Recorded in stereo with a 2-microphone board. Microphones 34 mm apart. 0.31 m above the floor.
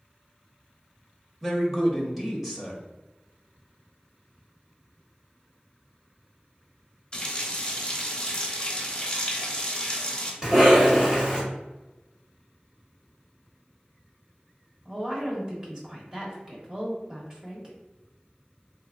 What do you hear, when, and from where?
1.4 s a man speaking: 10° right (ahead or behind), 0.9 m
7.1 s a running tap: 25° left (ahead or behind), 0.7 m
10.4 s a cough: 25° right (ahead or behind), 1.7 m
14.8 s a woman speaking: 25° right (ahead or behind), 0.9 m